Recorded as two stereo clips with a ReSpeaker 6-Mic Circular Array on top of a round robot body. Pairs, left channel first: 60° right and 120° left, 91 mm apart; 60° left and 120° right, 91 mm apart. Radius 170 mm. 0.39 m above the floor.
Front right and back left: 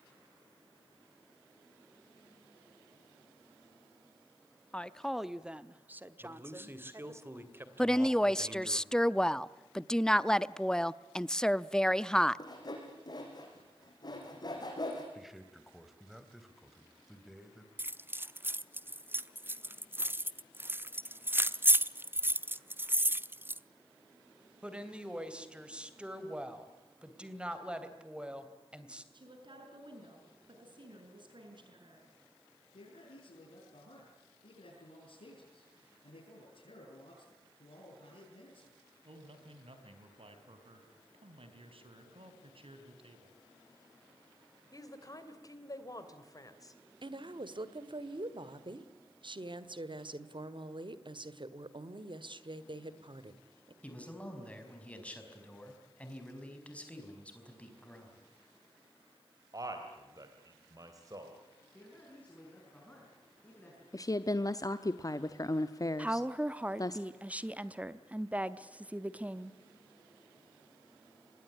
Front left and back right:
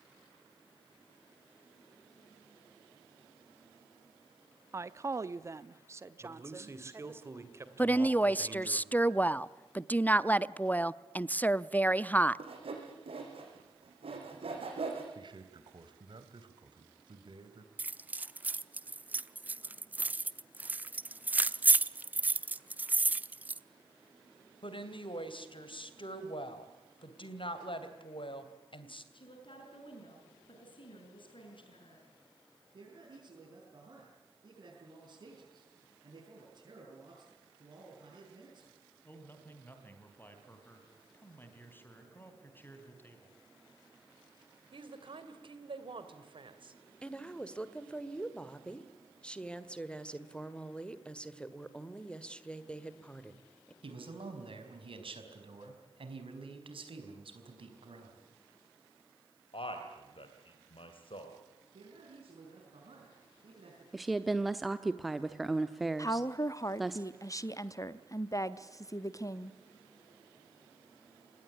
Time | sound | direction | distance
4.7 | a woman speaking | 120° right | 0.8 m
6.2 | a man speaking | 175° right | 3 m
7.8 | a woman speaking | 15° left | 0.8 m
12.4 | sawing | 105° right | 6 m
15.2 | a man speaking | 155° right | 2.5 m
17.8 | keys jangling | 175° left | 1.0 m
24.6 | a woman speaking | 40° left | 3 m
29.1 | a woman speaking | 85° left | 6 m
32.7 | a man speaking | 80° right | 7 m
39.0 | a man speaking | 130° left | 4 m
44.7 | a woman speaking | 105° right | 3 m
47.0 | a woman speaking | 140° left | 1.9 m
53.8 | a man speaking | 135° right | 5 m
59.5 | a man speaking | 70° left | 3 m
61.7 | a man speaking | 135° right | 5.5 m
63.9 | a woman speaking | 30° right | 1.0 m
66.0 | a woman speaking | 55° left | 1.1 m